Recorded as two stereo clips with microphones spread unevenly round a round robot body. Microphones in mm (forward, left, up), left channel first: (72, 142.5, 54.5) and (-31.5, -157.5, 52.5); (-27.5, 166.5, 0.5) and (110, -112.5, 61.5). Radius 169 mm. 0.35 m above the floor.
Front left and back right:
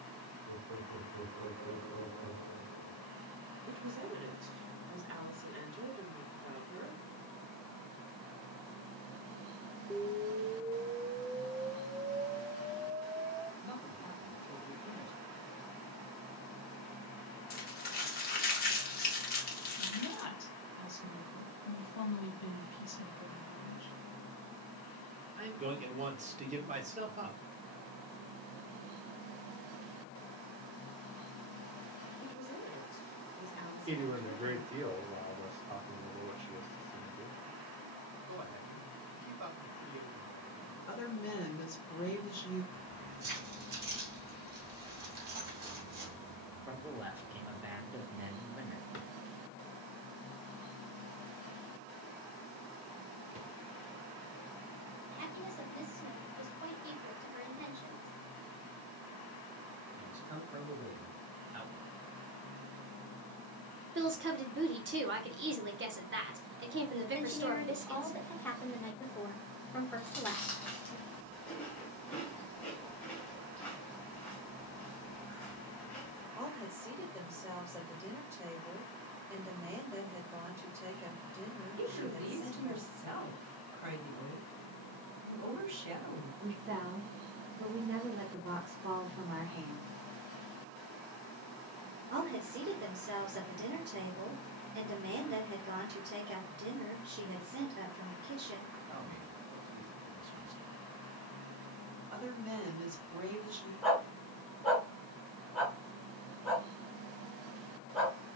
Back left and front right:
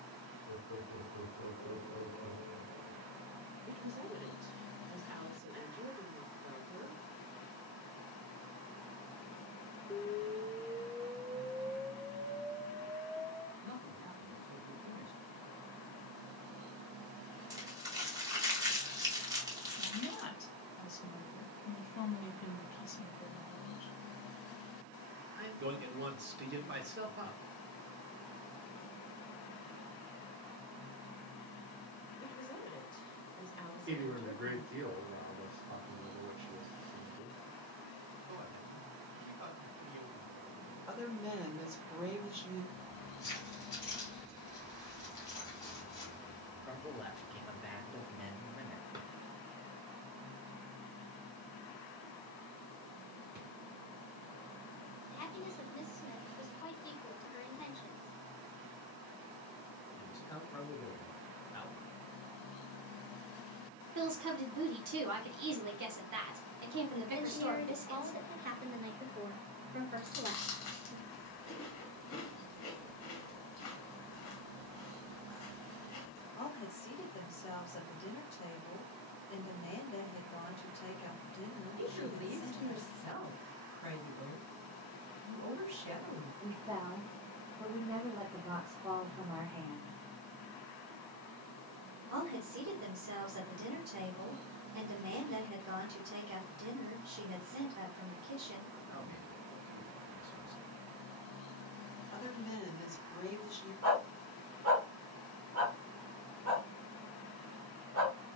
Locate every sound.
0.5 s laughter: 105° right, 2.5 m
3.7 s a woman speaking: 120° right, 1.3 m
9.9 s an explosion: 160° right, 0.5 m
13.6 s a man speaking: 20° right, 2 m
17.5 s crumpling: 25° left, 1.3 m
19.8 s a woman speaking: 95° left, 1.3 m
25.4 s a man speaking: 90° right, 1.0 m
32.2 s a woman speaking: 85° left, 1.5 m
33.9 s a man speaking: 70° right, 1.6 m
38.3 s a man speaking: 90° right, 2 m
40.9 s a woman speaking: 30° left, 1.1 m
42.7 s keys jangling: 170° right, 2 m
46.7 s a man speaking: straight behind, 1.1 m
48.9 s a drawer: 20° left, 1.2 m
53.3 s a rattle: 125° right, 1.7 m
55.1 s a woman speaking: 170° right, 2 m
60.0 s a man speaking: 170° right, 2 m
64.0 s a woman speaking: 75° right, 1.1 m
67.1 s a woman speaking: 10° right, 1.2 m
70.0 s chewing: 155° left, 1.1 m
76.4 s a woman speaking: 170° left, 1.4 m
81.8 s a woman speaking: 95° right, 2.5 m
86.4 s a woman speaking: 150° right, 1.1 m
92.1 s a woman speaking: 80° right, 1.3 m
98.9 s a man speaking: 115° right, 2.5 m
102.1 s a woman speaking: 170° right, 2 m
103.8 s a dog barking: 20° right, 1.5 m